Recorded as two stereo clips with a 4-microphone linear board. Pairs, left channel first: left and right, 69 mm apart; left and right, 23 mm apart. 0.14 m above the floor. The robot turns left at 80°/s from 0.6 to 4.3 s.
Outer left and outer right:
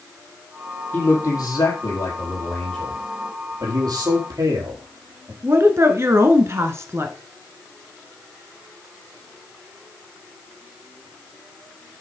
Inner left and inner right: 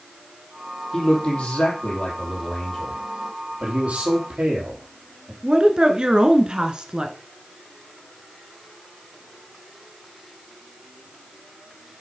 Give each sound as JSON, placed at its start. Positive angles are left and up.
{"t": 0.9, "sound": "a man speaking", "azimuth_deg": 155, "distance_m": 5.0}
{"t": 5.4, "sound": "a woman speaking", "side_deg": -40, "distance_m": 1.6}